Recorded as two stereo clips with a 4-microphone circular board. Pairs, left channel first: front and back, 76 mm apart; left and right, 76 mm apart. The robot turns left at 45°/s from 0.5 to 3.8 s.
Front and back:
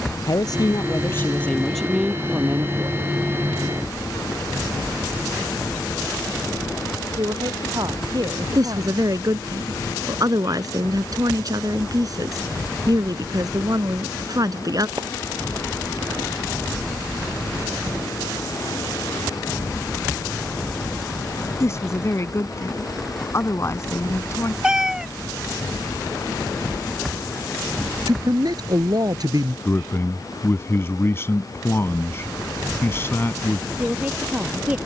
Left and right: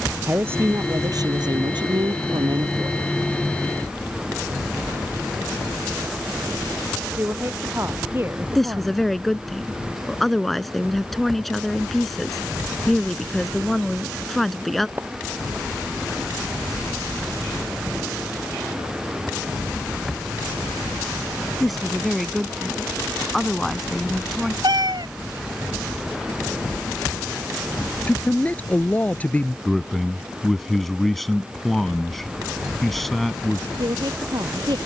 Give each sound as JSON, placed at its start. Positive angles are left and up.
{"t": 0.2, "sound": "a man speaking", "azimuth_deg": -30}
{"t": 7.2, "sound": "a woman speaking", "azimuth_deg": -150}
{"t": 8.6, "sound": "a woman speaking", "azimuth_deg": 180}
{"t": 15.0, "sound": "a splash", "azimuth_deg": -150}
{"t": 21.6, "sound": "a woman speaking", "azimuth_deg": 0}
{"t": 24.6, "sound": "a cat meowing", "azimuth_deg": -100}
{"t": 28.1, "sound": "a man speaking", "azimuth_deg": 160}
{"t": 29.6, "sound": "a man speaking", "azimuth_deg": 5}
{"t": 33.8, "sound": "a woman speaking", "azimuth_deg": -110}